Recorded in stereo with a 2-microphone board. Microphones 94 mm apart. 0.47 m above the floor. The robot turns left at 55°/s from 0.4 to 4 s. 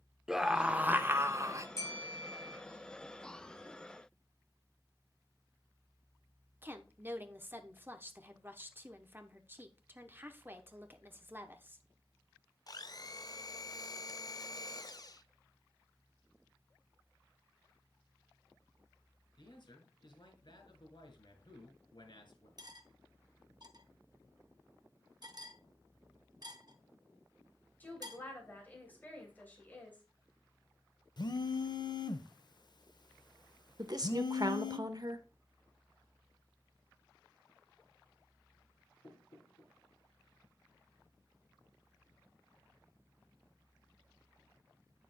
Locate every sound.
0.3 s a scream: 10° right, 0.9 m; by 1.7 s 80° right, 0.9 m
1.8 s a bell: 145° left, 6 m; by 2.6 s 105° left, 6 m
6.6 s a woman speaking: 25° right (ahead or behind), 1.1 m
12.7 s a blender: 45° left (ahead or behind), 0.6 m
19.4 s a man speaking: 55° left (ahead or behind), 3 m
22.6 s cutlery clinking: 50° right (ahead or behind), 0.9 m
27.8 s a woman speaking: 20° left (ahead or behind), 3 m
31.2 s a phone buzzing: 50° left (ahead or behind), 0.6 m
33.8 s a woman speaking: 45° right (ahead or behind), 1.1 m
39.0 s knocking: 50° left (ahead or behind), 4.5 m